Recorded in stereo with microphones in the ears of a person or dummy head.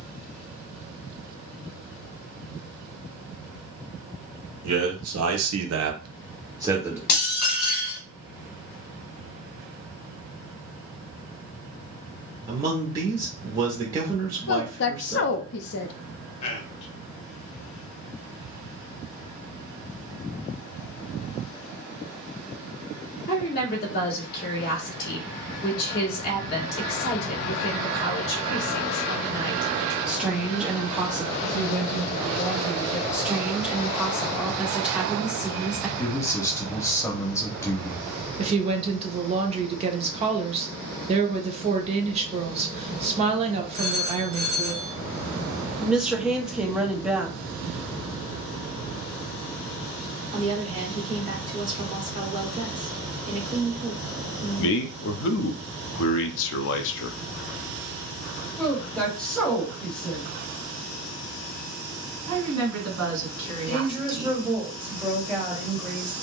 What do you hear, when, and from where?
4.6 s a man speaking: 65° right (ahead or behind), 1.5 m; by 7.0 s 10° right (ahead or behind), 1.2 m
7.1 s dishes clattering: 50° left (ahead or behind), 1.5 m
12.5 s a man speaking: 20° right (ahead or behind), 1.0 m
14.5 s a woman speaking: 60° left (ahead or behind), 0.5 m
16.4 s a man speaking: 40° left (ahead or behind), 1.3 m
23.3 s a woman speaking: 55° left (ahead or behind), 1.6 m
30.1 s a woman speaking: 5° right (ahead or behind), 0.8 m
31.4 s a woman speaking: 10° left (ahead or behind), 1.9 m
33.1 s a woman speaking: 5° right (ahead or behind), 1.4 m
36.0 s a man speaking: 15° left (ahead or behind), 0.7 m
38.4 s a woman speaking: 35° right (ahead or behind), 0.8 m
43.7 s a phone ringing: 45° right (ahead or behind), 1.0 m
45.8 s a woman speaking: 5° right (ahead or behind), 0.8 m
50.3 s a woman speaking: 35° right (ahead or behind), 1.1 m
54.6 s a man speaking: 70° left (ahead or behind), 0.5 m
58.6 s a woman speaking: 5° left (ahead or behind), 1.9 m
62.3 s a woman speaking: 85° right, 2 m
63.7 s a woman speaking: 5° right (ahead or behind), 2 m